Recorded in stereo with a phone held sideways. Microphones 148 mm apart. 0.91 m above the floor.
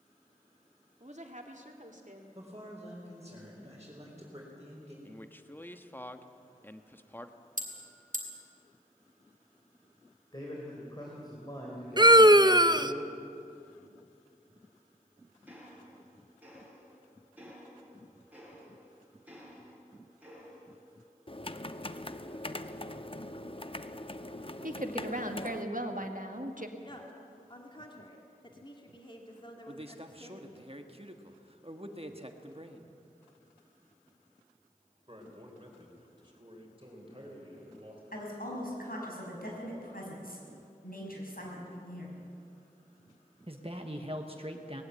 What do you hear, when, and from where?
1.0 s a woman speaking: 50° right (ahead or behind), 2.0 m; by 2.2 s 60° right (ahead or behind), 3 m
2.4 s a man speaking: 25° right (ahead or behind), 4 m
5.0 s a man speaking: 15° left (ahead or behind), 1.0 m
7.6 s a bell: 60° right (ahead or behind), 2.5 m
10.3 s a man speaking: 30° left (ahead or behind), 3 m
12.0 s a scream: 30° right (ahead or behind), 0.7 m
15.5 s ticking: 10° right (ahead or behind), 7 m
21.3 s typing on a keyboard: 35° left (ahead or behind), 0.7 m
24.6 s a woman speaking: 65° right (ahead or behind), 1.7 m
26.8 s a woman speaking: 35° left (ahead or behind), 2.0 m
29.7 s a man speaking: 40° right (ahead or behind), 1.3 m
35.1 s a man speaking: 35° right (ahead or behind), 3 m
36.8 s a man speaking: 40° right (ahead or behind), 3.5 m
38.1 s a woman speaking: 80° left, 5.5 m
43.5 s a man speaking: 40° right (ahead or behind), 1.1 m